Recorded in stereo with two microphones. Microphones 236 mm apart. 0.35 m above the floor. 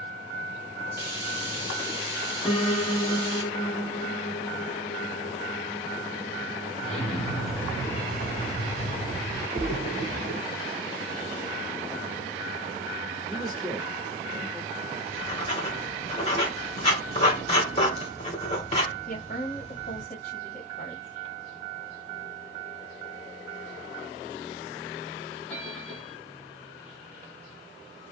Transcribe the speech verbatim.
He was good. He affirmed that the Poles had cheated at cards.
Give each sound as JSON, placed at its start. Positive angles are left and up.
{"t": 1.0, "sound": "frying", "side_deg": -15, "distance_m": 1.3}
{"t": 2.4, "sound": "a piano", "side_deg": 15, "distance_m": 1.9}
{"t": 6.8, "sound": "an explosion", "side_deg": 10, "distance_m": 2.0}
{"t": 9.6, "sound": "a splash", "side_deg": -40, "distance_m": 0.9}
{"t": 13.3, "sound": "a man speaking", "side_deg": 0, "distance_m": 0.8}
{"t": 14.9, "sound": "writing", "side_deg": 30, "distance_m": 1.1}
{"t": 19.1, "sound": "a woman speaking", "side_deg": 35, "distance_m": 1.5}
{"t": 25.5, "sound": "a bell", "side_deg": 5, "distance_m": 1.9}